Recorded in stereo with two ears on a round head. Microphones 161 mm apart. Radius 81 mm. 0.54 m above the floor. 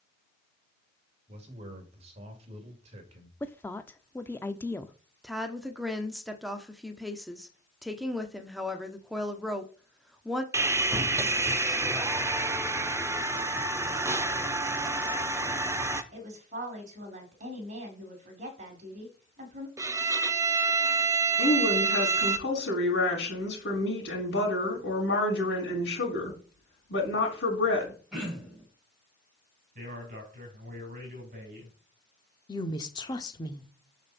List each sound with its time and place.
1.3 s a man speaking: 35° right (ahead or behind), 2 m
3.4 s a woman speaking: 15° left (ahead or behind), 0.6 m
5.2 s a woman speaking: centre (ahead or behind), 0.9 m
10.5 s sawing: 15° right (ahead or behind), 0.7 m
16.1 s a woman speaking: 45° right (ahead or behind), 3 m
19.8 s a violin: 20° right (ahead or behind), 0.6 m
21.4 s a woman speaking: 75° left (ahead or behind), 3.5 m
28.1 s throat clearing: 5° right (ahead or behind), 3 m
29.8 s a man speaking: 50° right (ahead or behind), 4 m
32.5 s a woman speaking: 25° left (ahead or behind), 1.0 m